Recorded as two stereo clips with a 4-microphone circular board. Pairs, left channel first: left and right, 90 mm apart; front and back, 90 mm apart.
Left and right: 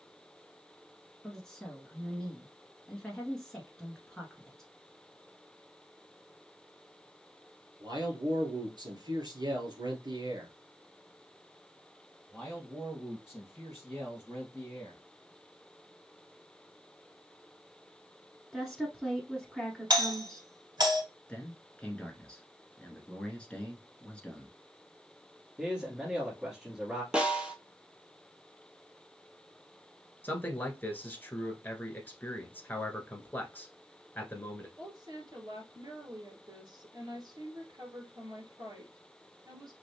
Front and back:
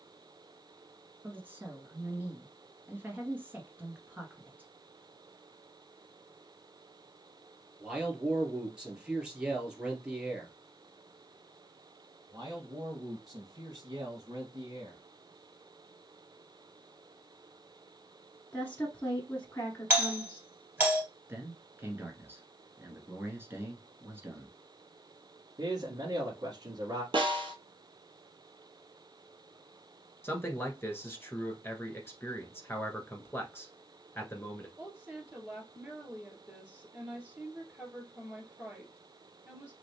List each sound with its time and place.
1.2 s a woman speaking: 160° left, 1.4 m
7.8 s a man speaking: 100° right, 1.8 m
12.3 s a man speaking: 160° left, 2 m
18.5 s a woman speaking: 10° right, 1.2 m
19.9 s a doorbell: 115° right, 2.5 m
21.3 s a man speaking: 155° left, 1.4 m
25.6 s a man speaking: 170° right, 2.0 m
27.1 s a snare drum: 170° right, 1.0 m
30.2 s a man speaking: 40° left, 1.3 m
34.8 s a woman speaking: 110° right, 2.5 m